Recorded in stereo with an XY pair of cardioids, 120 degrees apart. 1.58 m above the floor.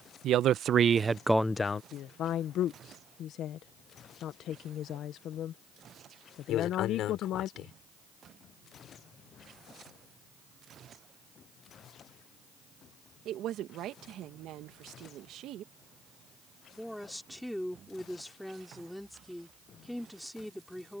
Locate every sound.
0.2 s a man speaking: 65° right; by 1.8 s 35° left
1.9 s a woman speaking: 65° left
6.5 s a man speaking: 70° left
13.2 s a woman speaking: 70° right
16.7 s a woman speaking: 5° left